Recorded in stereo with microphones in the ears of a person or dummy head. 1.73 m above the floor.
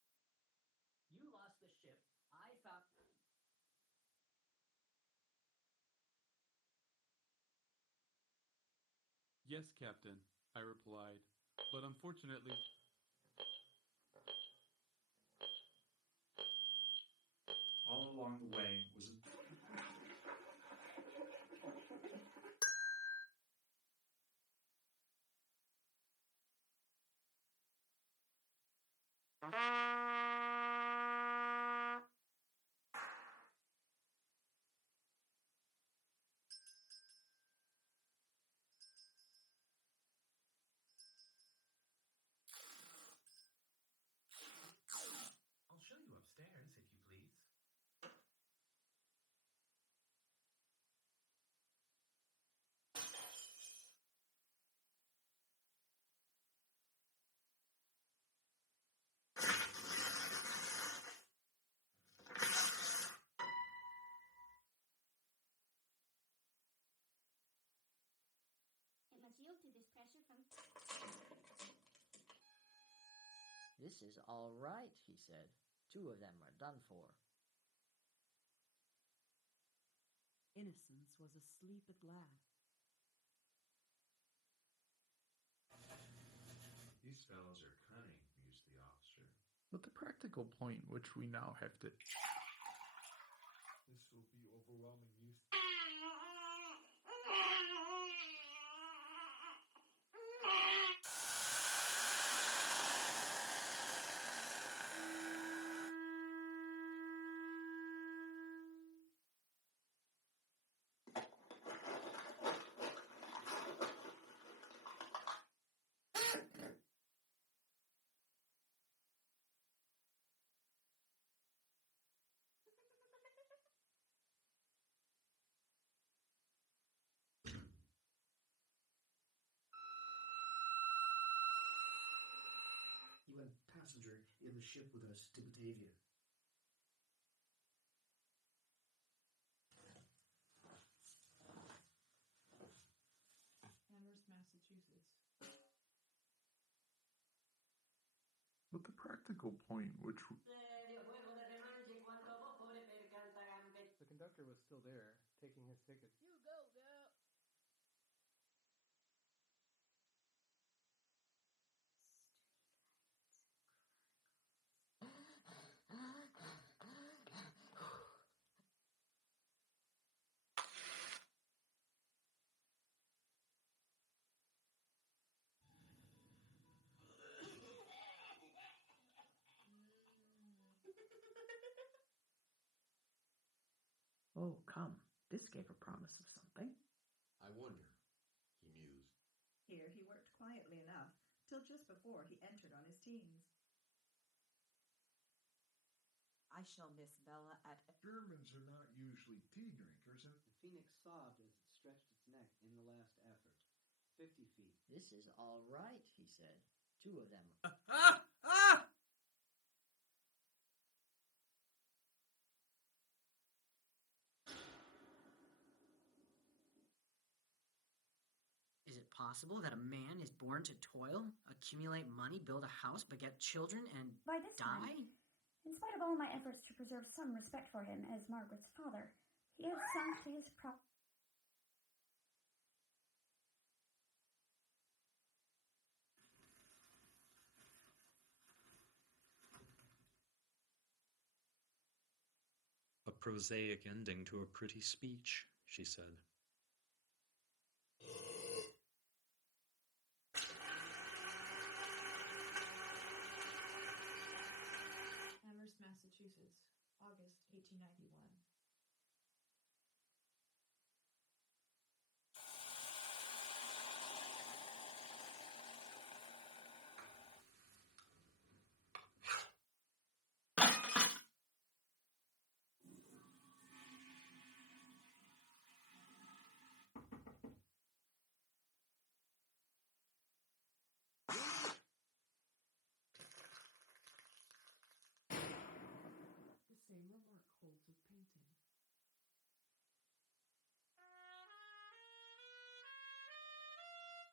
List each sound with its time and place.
1.1 s a man speaking: 5° right (ahead or behind), 4.5 m; by 2.8 s centre (ahead or behind), 3.5 m
2.9 s a whoosh: 10° right (ahead or behind), 8.5 m
9.4 s a man speaking: 30° right (ahead or behind), 0.8 m
11.6 s an alarm: 25° right (ahead or behind), 0.9 m
17.9 s a man speaking: 45° right (ahead or behind), 7 m
19.2 s dishes clattering: 25° right (ahead or behind), 2.5 m
22.6 s a bell: 20° left (ahead or behind), 1.2 m
29.4 s a trumpet: centre (ahead or behind), 0.5 m
32.9 s a clap: 15° right (ahead or behind), 2.5 m
36.5 s a doorbell: 15° right (ahead or behind), 6.5 m
42.5 s tape being pulled: 25° right (ahead or behind), 1.6 m
45.7 s a man speaking: 60° right (ahead or behind), 3.5 m
48.0 s a gunshot: 40° right (ahead or behind), 1.6 m
52.9 s breaking glass: 25° right (ahead or behind), 7.5 m
59.4 s tearing paper: 15° left (ahead or behind), 1.3 m
63.4 s a piano: 90° right, 3 m
69.1 s a woman speaking: 25° right (ahead or behind), 2 m
70.5 s a rattle: centre (ahead or behind), 3.5 m
72.4 s a violin: 50° right (ahead or behind), 4 m
73.8 s a man speaking: 25° right (ahead or behind), 0.9 m
80.5 s a woman speaking: 30° left (ahead or behind), 1.0 m
85.7 s writing: 30° right (ahead or behind), 4.5 m
87.0 s a man speaking: 55° right (ahead or behind), 4.5 m
89.7 s a man speaking: 25° right (ahead or behind), 0.7 m
92.0 s a splash: 30° right (ahead or behind), 3.5 m
93.9 s a man speaking: 35° left (ahead or behind), 1.8 m
95.5 s a baby crying: 25° right (ahead or behind), 8 m
101.0 s a hiss: centre (ahead or behind), 0.7 m
104.9 s a flute: 60° right (ahead or behind), 3 m
111.1 s dishes clattering: 20° left (ahead or behind), 2.5 m
116.1 s a drill: 25° right (ahead or behind), 8 m
122.7 s laughter: 5° left (ahead or behind), 4.5 m
127.4 s a thud: 45° right (ahead or behind), 5.5 m
129.7 s a violin: 15° right (ahead or behind), 3 m
133.3 s a man speaking: 75° right (ahead or behind), 2.5 m
139.7 s footsteps: 45° right (ahead or behind), 7 m; by 143.8 s 35° right (ahead or behind), 4.5 m
143.9 s a woman speaking: 35° right (ahead or behind), 6.5 m
145.4 s a snare drum: 25° left (ahead or behind), 3.5 m
148.7 s a man speaking: 20° left (ahead or behind), 1.3 m
150.4 s laughter: 85° right, 2.5 m
154.0 s a man speaking: 10° left (ahead or behind), 1.1 m
156.2 s a child speaking: 25° right (ahead or behind), 1.0 m
162.0 s whispering: 50° left (ahead or behind), 2.5 m
165.0 s breathing: 25° left (ahead or behind), 1.1 m
170.6 s a crack: 55° right (ahead or behind), 0.6 m
175.6 s a cough: 25° left (ahead or behind), 5 m
180.8 s laughter: 45° right (ahead or behind), 4 m
184.3 s a woman speaking: 10° right (ahead or behind), 1.2 m
187.4 s a man speaking: 30° right (ahead or behind), 2.5 m
189.7 s a woman speaking: 35° left (ahead or behind), 3 m
196.5 s a woman speaking: centre (ahead or behind), 1.9 m
198.0 s a man speaking: 60° left (ahead or behind), 1.1 m
200.5 s a man speaking: 25° right (ahead or behind), 3 m
204.9 s a man speaking: 40° right (ahead or behind), 1.3 m
207.6 s a scream: 60° left (ahead or behind), 0.8 m
214.5 s a gunshot: 25° right (ahead or behind), 8 m
218.9 s a man speaking: 65° right (ahead or behind), 0.7 m
224.3 s a woman speaking: 10° left (ahead or behind), 3 m
229.7 s a cat meowing: 10° left (ahead or behind), 0.9 m
236.2 s crumpling: 55° right (ahead or behind), 2.5 m
243.1 s a man speaking: 50° right (ahead or behind), 0.5 m
248.0 s breathing: 35° left (ahead or behind), 1.6 m
250.3 s a blender: 15° right (ahead or behind), 6 m
255.4 s a woman speaking: 40° right (ahead or behind), 6 m
262.3 s a hiss: 25° left (ahead or behind), 0.8 m
267.0 s writing: 55° right (ahead or behind), 2.5 m
270.6 s breaking glass: 5° left (ahead or behind), 1.1 m
272.8 s a toilet flushing: 30° right (ahead or behind), 3.5 m
276.9 s knocking: 40° left (ahead or behind), 2 m
281.3 s a drill: 15° left (ahead or behind), 0.9 m
283.1 s crumpling: 20° right (ahead or behind), 1.8 m
285.3 s a gunshot: 40° left (ahead or behind), 0.7 m
286.7 s a woman speaking: 60° right (ahead or behind), 1.1 m
291.0 s a trumpet: 30° right (ahead or behind), 7.5 m